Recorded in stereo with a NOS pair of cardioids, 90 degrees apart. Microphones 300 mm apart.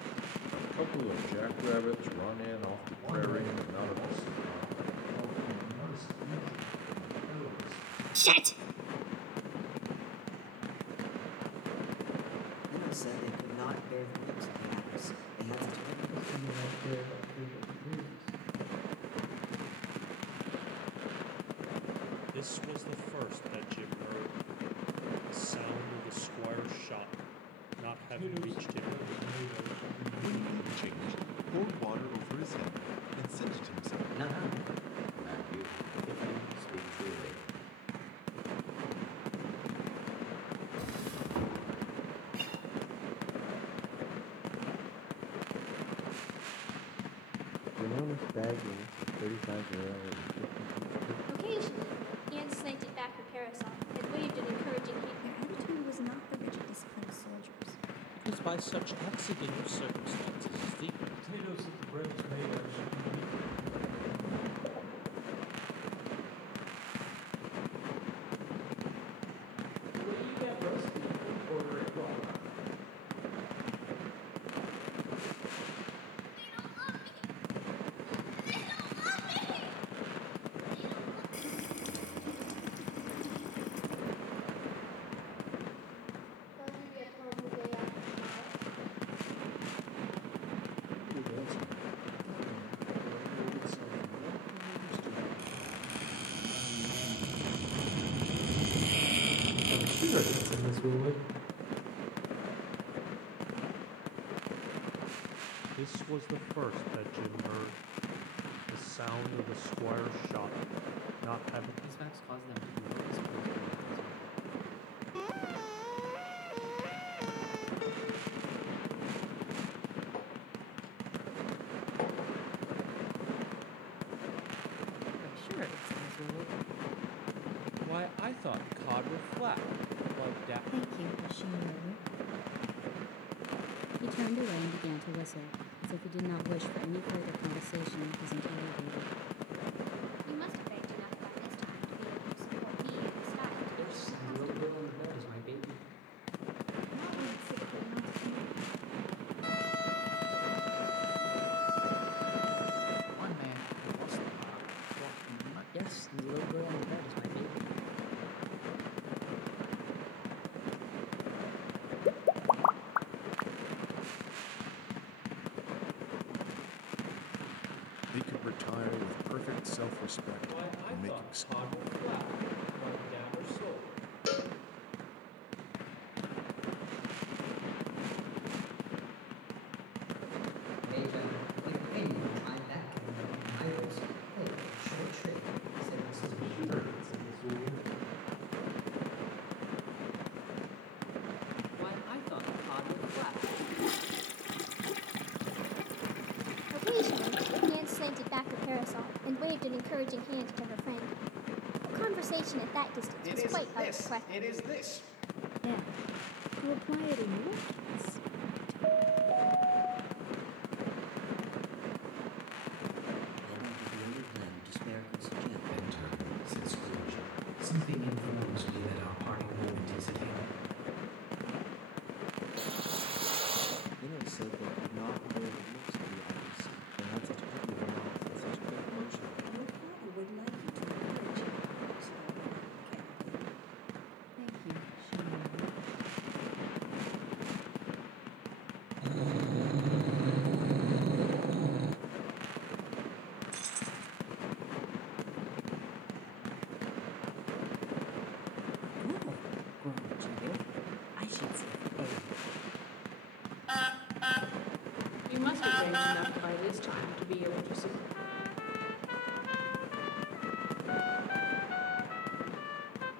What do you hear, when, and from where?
0.5 s a man speaking: 40° left, 2.5 m
3.0 s a man speaking: 30° right, 9.5 m
8.2 s a shout: 25° right, 0.9 m
12.7 s a man speaking: 65° left, 4 m
16.1 s a man speaking: straight ahead, 6.5 m
22.3 s a man speaking: 30° right, 1.6 m
27.9 s a man speaking: 20° right, 10 m
30.2 s a man speaking: 65° left, 1.5 m
34.1 s a man speaking: straight ahead, 6 m
40.8 s a drawer: 65° right, 4 m
42.4 s a guitar: 30° right, 2.5 m
47.8 s a man speaking: 10° left, 1.2 m
51.3 s a woman speaking: straight ahead, 4.5 m
55.2 s a woman speaking: 60° left, 2.5 m
58.2 s a man speaking: 20° left, 1.4 m
61.0 s a man speaking: 15° right, 8 m
63.3 s a splash: 15° left, 1.7 m
70.0 s a woman speaking: 15° right, 7.5 m
76.4 s crying: 60° left, 4.5 m
81.3 s a running tap: 25° left, 1.6 m
86.6 s a woman speaking: 10° left, 6 m
91.0 s a man speaking: 25° right, 3.5 m
95.4 s a squeak: 30° right, 4.5 m
99.7 s a man speaking: 15° right, 5.5 m
105.8 s a man speaking: 70° right, 0.8 m
111.8 s a man speaking: 50° left, 3 m
115.2 s a squeak: straight ahead, 1.0 m
117.8 s a piano: 60° left, 1.0 m
120.1 s a clink: 30° left, 1.0 m
125.2 s a man speaking: straight ahead, 2.5 m
127.9 s a man speaking: 35° right, 1.0 m
130.7 s a woman speaking: 20° left, 3 m
134.0 s a woman speaking: 35° left, 0.8 m
140.3 s a woman speaking: 60° right, 3 m
143.8 s a man speaking: 65° right, 4.5 m
146.9 s a woman speaking: 55° right, 3 m
149.4 s a violin: 15° left, 4.5 m
153.1 s a man speaking: 65° left, 1.9 m
155.7 s a man speaking: 40° left, 1.5 m
162.1 s a pop: 55° left, 0.6 m
168.1 s a man speaking: 55° left, 1.1 m
170.5 s a man speaking: 30° left, 6.5 m
174.3 s a cowbell: 60° left, 1.0 m
180.8 s a man speaking: 55° right, 9 m
186.2 s a man speaking: straight ahead, 7.5 m
191.8 s a man speaking: 65° left, 4.5 m
193.4 s a toilet flushing: 40° left, 0.8 m
196.7 s a woman speaking: 10° right, 1.5 m
203.2 s a man speaking: 65° left, 4 m
205.6 s a woman speaking: 40° left, 0.6 m
208.8 s a siren: 50° right, 2 m
213.4 s a man speaking: 50° right, 3 m
215.7 s a man speaking: 65° right, 7.5 m
222.5 s a whoosh: 20° right, 0.8 m
224.0 s a man speaking: 20° left, 2 m
229.5 s a woman speaking: 30° right, 4 m
234.4 s a woman speaking: 55° right, 1.4 m
239.0 s breathing: 30° right, 0.8 m
243.5 s keys jangling: 50° right, 1.4 m
248.8 s a woman speaking: 5° right, 2.5 m
253.7 s a car horn: 5° right, 3 m
255.3 s a woman speaking: 65° left, 4.5 m
258.1 s a trumpet: 55° left, 1.7 m